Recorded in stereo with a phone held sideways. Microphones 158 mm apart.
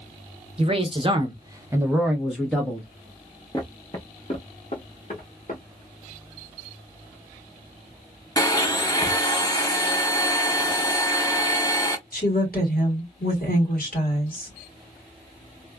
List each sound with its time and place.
0.6 s a man speaking: 40° right (ahead or behind), 0.8 m; by 2.9 s 10° left (ahead or behind), 1.0 m
3.5 s footsteps: 25° left (ahead or behind), 1.0 m; by 5.6 s 60° left (ahead or behind), 1.8 m
8.4 s a blender: 25° left (ahead or behind), 0.6 m
12.1 s a woman speaking: 75° left (ahead or behind), 1.5 m